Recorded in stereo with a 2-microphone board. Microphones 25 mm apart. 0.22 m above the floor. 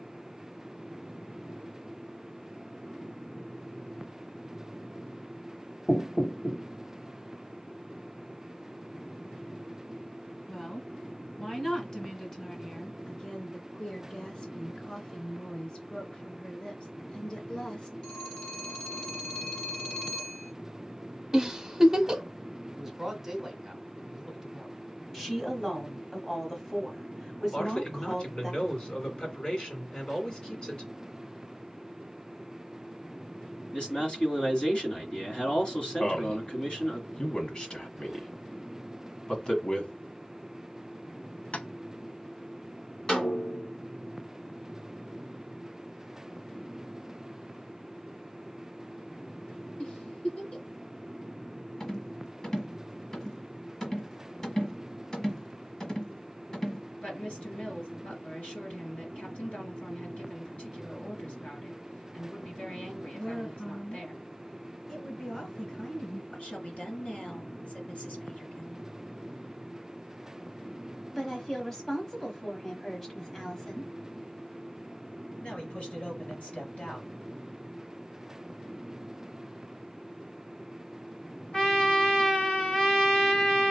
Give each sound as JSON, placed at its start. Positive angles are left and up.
{"t": 5.9, "sound": "knocking", "side_deg": 35, "distance_m": 2.0}
{"t": 10.5, "sound": "a woman speaking", "side_deg": 20, "distance_m": 2.0}
{"t": 13.1, "sound": "a woman speaking", "side_deg": 40, "distance_m": 2.0}
{"t": 18.0, "sound": "a phone ringing", "side_deg": 40, "distance_m": 2.0}
{"t": 21.3, "sound": "a giggle", "side_deg": -15, "distance_m": 0.7}
{"t": 22.8, "sound": "a man speaking", "side_deg": -5, "distance_m": 1.6}
{"t": 25.1, "sound": "a woman speaking", "side_deg": 10, "distance_m": 1.5}
{"t": 27.5, "sound": "a man speaking", "side_deg": 40, "distance_m": 2.5}
{"t": 33.7, "sound": "a man speaking", "side_deg": 50, "distance_m": 1.7}
{"t": 36.0, "sound": "a man speaking", "side_deg": 35, "distance_m": 1.4}
{"t": 41.5, "sound": "tapping", "side_deg": 60, "distance_m": 0.6}
{"t": 43.1, "sound": "a snare drum", "side_deg": 35, "distance_m": 2.0}
{"t": 49.8, "sound": "a giggle", "side_deg": 50, "distance_m": 2.0}
{"t": 51.8, "sound": "a rattle", "side_deg": 25, "distance_m": 1.2}
{"t": 57.0, "sound": "a woman speaking", "side_deg": 65, "distance_m": 2.5}
{"t": 63.1, "sound": "a woman speaking", "side_deg": 20, "distance_m": 1.6}
{"t": 66.3, "sound": "a woman speaking", "side_deg": 60, "distance_m": 2.5}
{"t": 71.1, "sound": "a woman speaking", "side_deg": 15, "distance_m": 1.0}
{"t": 75.4, "sound": "a man speaking", "side_deg": 65, "distance_m": 2.5}
{"t": 81.5, "sound": "a trumpet", "side_deg": 45, "distance_m": 2.0}